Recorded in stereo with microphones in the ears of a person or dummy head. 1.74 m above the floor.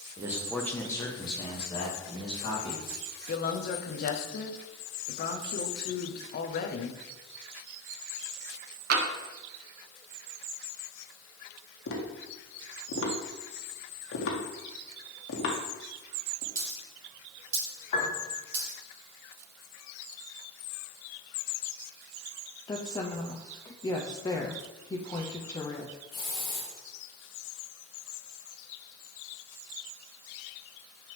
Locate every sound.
0.2 s a man speaking: 25° right (ahead or behind), 0.7 m; by 2.9 s 40° left (ahead or behind), 3.5 m
3.3 s a woman speaking: 55° left (ahead or behind), 0.8 m
8.9 s tapping: 65° right (ahead or behind), 1.1 m
11.9 s tapping: 80° left, 1.5 m
16.6 s a dropped coin: 55° right (ahead or behind), 2 m
17.9 s a piano: 40° left (ahead or behind), 1.7 m
22.7 s a woman speaking: 20° left (ahead or behind), 0.7 m
26.1 s a hiss: 35° left (ahead or behind), 1.8 m